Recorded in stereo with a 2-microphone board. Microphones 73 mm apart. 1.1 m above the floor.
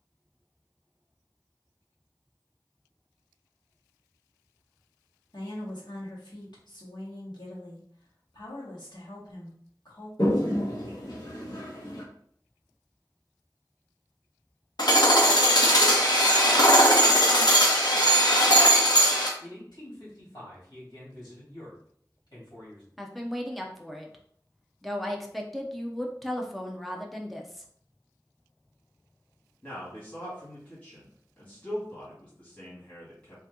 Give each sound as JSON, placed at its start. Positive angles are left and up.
{"t": 5.3, "sound": "a woman speaking", "side_deg": 80, "distance_m": 1.8}
{"t": 10.2, "sound": "a toilet flushing", "side_deg": 80, "distance_m": 1.4}
{"t": 14.8, "sound": "hammering", "side_deg": 65, "distance_m": 0.9}
{"t": 19.4, "sound": "a man speaking", "side_deg": 75, "distance_m": 2.5}
{"t": 23.0, "sound": "a woman speaking", "side_deg": 0, "distance_m": 0.6}
{"t": 29.6, "sound": "a man speaking", "side_deg": 25, "distance_m": 2.0}